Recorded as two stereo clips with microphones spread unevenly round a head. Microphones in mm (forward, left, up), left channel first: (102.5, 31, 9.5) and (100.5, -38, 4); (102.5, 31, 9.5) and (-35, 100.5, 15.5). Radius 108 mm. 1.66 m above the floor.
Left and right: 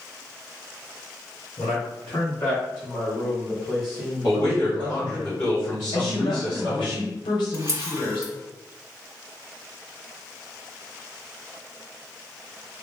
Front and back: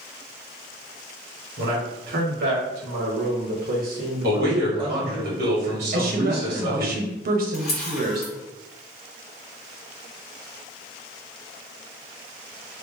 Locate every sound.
1.6 s a man speaking: 150° left, 2.0 m; by 5.2 s 130° right, 0.9 m
4.2 s a man speaking: 155° left, 1.6 m
5.9 s a woman speaking: 130° left, 1.0 m
7.5 s a camera shutter: 45° right, 1.7 m